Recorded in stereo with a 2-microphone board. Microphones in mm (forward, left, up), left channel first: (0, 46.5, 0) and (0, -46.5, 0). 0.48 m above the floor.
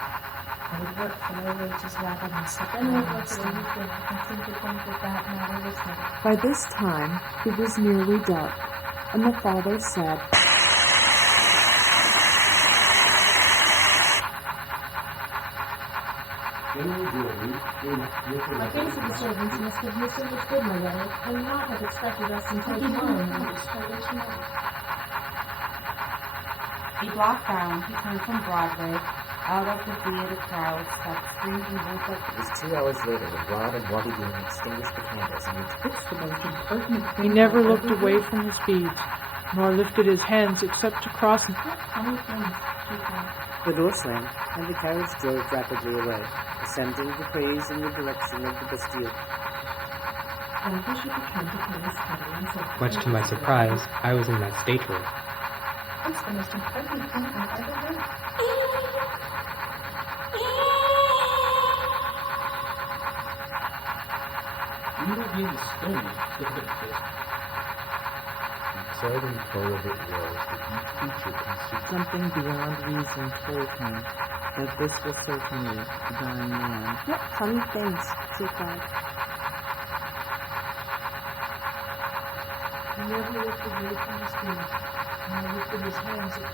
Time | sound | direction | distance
0.7 | a woman speaking | 40° left (ahead or behind) | 3 m
2.7 | a woman speaking | 15° right (ahead or behind) | 3 m
6.2 | a woman speaking | 25° left (ahead or behind) | 0.9 m
10.3 | a hiss | 25° left (ahead or behind) | 0.9 m
16.7 | a man speaking | 15° right (ahead or behind) | 4.5 m
18.6 | a woman speaking | 65° left (ahead or behind) | 3.5 m
22.6 | a woman speaking | 60° right (ahead or behind) | 3 m
27.0 | a woman speaking | 15° left (ahead or behind) | 3.5 m
32.3 | a man speaking | 30° left (ahead or behind) | 2.5 m
35.8 | a woman speaking | 20° left (ahead or behind) | 2 m
37.2 | a woman speaking | 15° left (ahead or behind) | 0.9 m
41.6 | a woman speaking | 20° left (ahead or behind) | 4.5 m
43.6 | a man speaking | 25° left (ahead or behind) | 0.8 m
50.6 | a woman speaking | 70° right (ahead or behind) | 9 m
52.8 | a man speaking | 10° right (ahead or behind) | 1.3 m
56.0 | a woman speaking | 45° left (ahead or behind) | 4 m
58.4 | singing | 65° left (ahead or behind) | 0.7 m
65.0 | a man speaking | 60° left (ahead or behind) | 7.5 m
68.7 | a man speaking | 55° left (ahead or behind) | 1.5 m
71.9 | a woman speaking | 15° right (ahead or behind) | 0.8 m
77.1 | a woman speaking | 30° left (ahead or behind) | 0.8 m
83.0 | a woman speaking | 50° left (ahead or behind) | 6 m